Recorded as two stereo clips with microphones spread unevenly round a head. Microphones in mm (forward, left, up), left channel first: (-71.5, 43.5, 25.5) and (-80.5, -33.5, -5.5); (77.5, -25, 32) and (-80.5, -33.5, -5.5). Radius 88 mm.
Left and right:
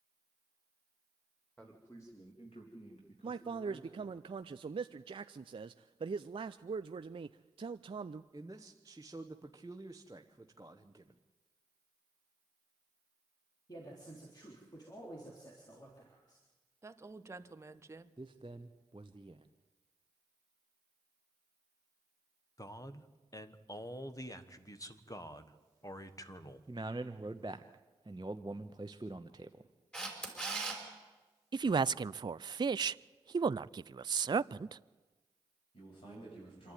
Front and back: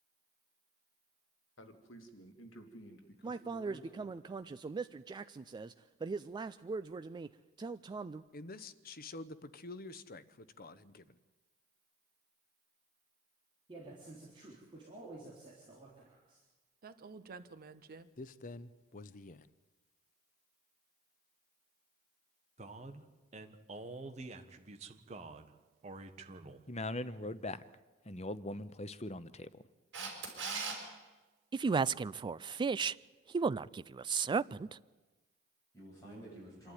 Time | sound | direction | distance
1.6 | a man speaking | straight ahead | 2.5 m
3.2 | a man speaking | 110° right | 0.5 m
8.3 | a man speaking | 30° right | 0.9 m
13.7 | a man speaking | 115° left | 3.5 m
16.8 | a woman speaking | 150° right | 1.4 m
18.2 | a man speaking | 30° right | 0.7 m
22.6 | a man speaking | 130° left | 1.4 m
26.7 | a man speaking | 25° right | 0.8 m
29.9 | a camera shutter | 160° left | 5.5 m
31.5 | a man speaking | 115° right | 0.5 m
35.7 | a man speaking | 75° left | 9 m